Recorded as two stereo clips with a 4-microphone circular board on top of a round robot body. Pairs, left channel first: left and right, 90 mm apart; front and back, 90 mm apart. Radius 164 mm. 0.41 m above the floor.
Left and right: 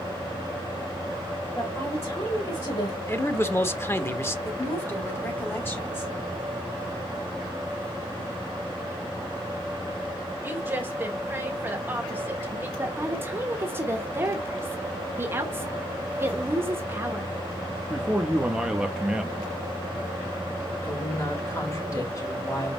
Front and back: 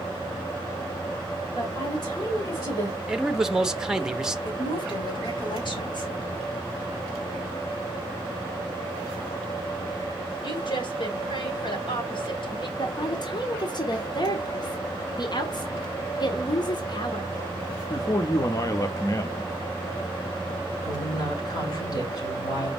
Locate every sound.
1.6 s a woman speaking: 25° left, 3 m; by 3.0 s 40° left, 4 m
3.1 s a man speaking: 105° left, 1.2 m
4.5 s a woman speaking: 25° left, 3.5 m
10.4 s a woman speaking: 20° right, 3 m
12.8 s a woman speaking: 30° right, 1.4 m
17.9 s a man speaking: 15° right, 0.9 m
20.8 s a woman speaking: 40° left, 5 m